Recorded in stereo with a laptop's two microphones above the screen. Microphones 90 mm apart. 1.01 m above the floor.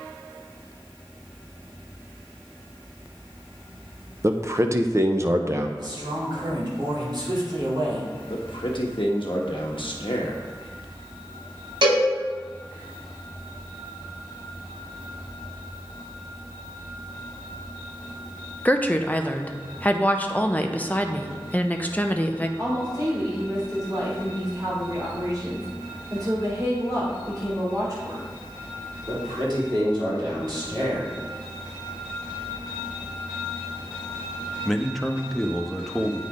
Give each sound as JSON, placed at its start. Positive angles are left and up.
{"t": 4.2, "sound": "a man speaking", "side_deg": -30, "distance_m": 0.7}
{"t": 5.8, "sound": "a man speaking", "side_deg": -55, "distance_m": 2.5}
{"t": 8.3, "sound": "a man speaking", "side_deg": 65, "distance_m": 1.2}
{"t": 11.8, "sound": "a cowbell", "side_deg": -60, "distance_m": 3.5}
{"t": 18.6, "sound": "a woman speaking", "side_deg": 15, "distance_m": 0.5}
{"t": 22.6, "sound": "a woman speaking", "side_deg": -40, "distance_m": 3.5}
{"t": 29.1, "sound": "a man speaking", "side_deg": -55, "distance_m": 2.5}
{"t": 34.6, "sound": "a man speaking", "side_deg": 5, "distance_m": 0.9}